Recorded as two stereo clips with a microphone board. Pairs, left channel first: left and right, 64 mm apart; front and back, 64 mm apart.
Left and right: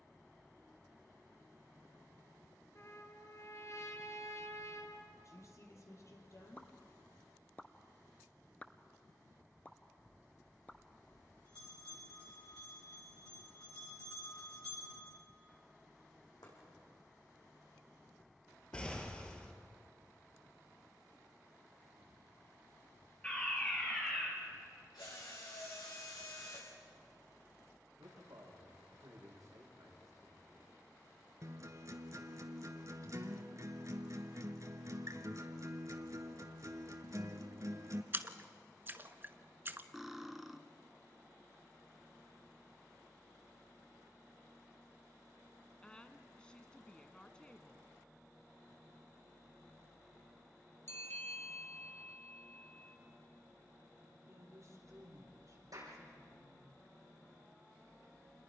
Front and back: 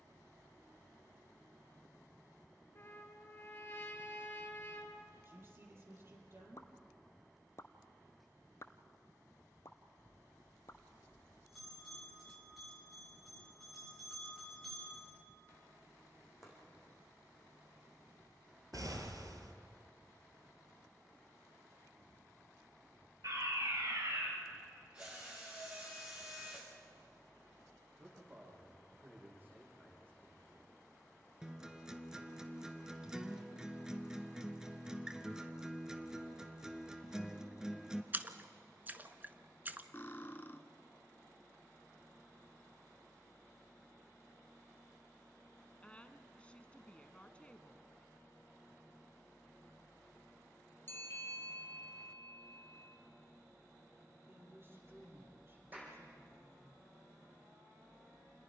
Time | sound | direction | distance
2.8 | a trumpet | 50° left | 1.8 m
5.1 | a woman speaking | 130° left | 5 m
6.6 | a pop | 25° left | 0.7 m
10.0 | a bell | 90° left | 7 m
16.4 | chopping | 95° left | 6 m
18.7 | an explosion | 165° left | 2 m
23.2 | a fire alarm | 165° left | 5.5 m
24.9 | a drill | 110° left | 6.5 m
28.0 | a man speaking | 120° right | 8.5 m
31.4 | a guitar | 100° right | 1.2 m
38.1 | a splash | 130° right | 0.8 m
39.9 | cutlery clinking | 5° right | 0.9 m
45.8 | a woman speaking | 40° left | 1.2 m
50.9 | a bell | 50° left | 2.5 m
54.3 | a woman speaking | 130° right | 5 m
55.7 | a clap | 120° right | 6.5 m